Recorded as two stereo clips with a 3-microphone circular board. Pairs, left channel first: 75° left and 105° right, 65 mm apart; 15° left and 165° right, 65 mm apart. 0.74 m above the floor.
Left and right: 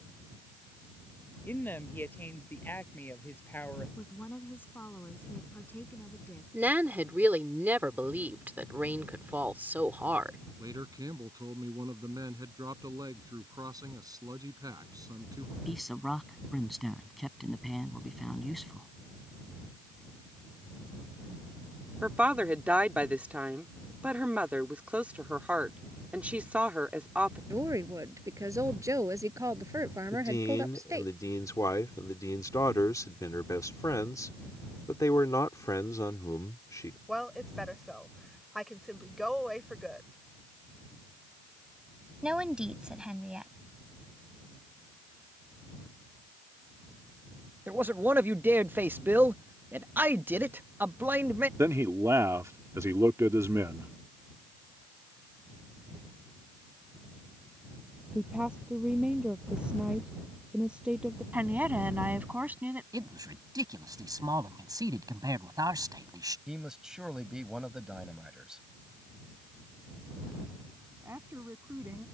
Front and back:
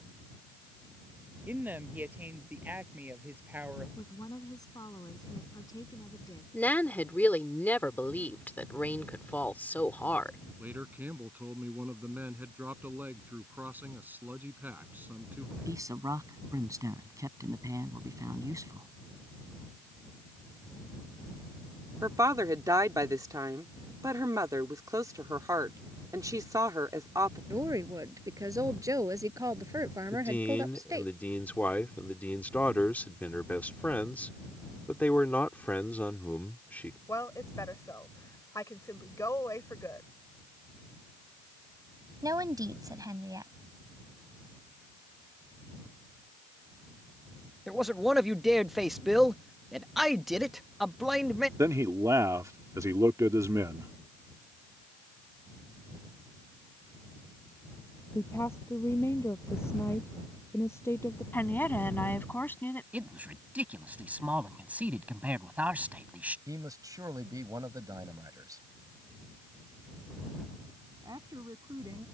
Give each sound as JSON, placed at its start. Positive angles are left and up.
{"t": 1.5, "sound": "a woman speaking", "azimuth_deg": 135}
{"t": 4.0, "sound": "a woman speaking", "azimuth_deg": 15}
{"t": 6.5, "sound": "a woman speaking", "azimuth_deg": -45}
{"t": 10.6, "sound": "a man speaking", "azimuth_deg": -105}
{"t": 15.7, "sound": "a man speaking", "azimuth_deg": 165}
{"t": 22.0, "sound": "a woman speaking", "azimuth_deg": -170}
{"t": 27.5, "sound": "a woman speaking", "azimuth_deg": -140}
{"t": 30.1, "sound": "a man speaking", "azimuth_deg": 75}
{"t": 37.1, "sound": "a woman speaking", "azimuth_deg": -20}
{"t": 42.2, "sound": "a woman speaking", "azimuth_deg": 180}
{"t": 47.7, "sound": "a man speaking", "azimuth_deg": -80}
{"t": 51.6, "sound": "a man speaking", "azimuth_deg": -140}
{"t": 58.1, "sound": "a woman speaking", "azimuth_deg": -30}
{"t": 61.3, "sound": "a woman speaking", "azimuth_deg": -45}
{"t": 62.9, "sound": "a man speaking", "azimuth_deg": -100}
{"t": 66.5, "sound": "a man speaking", "azimuth_deg": 175}
{"t": 71.0, "sound": "a woman speaking", "azimuth_deg": -160}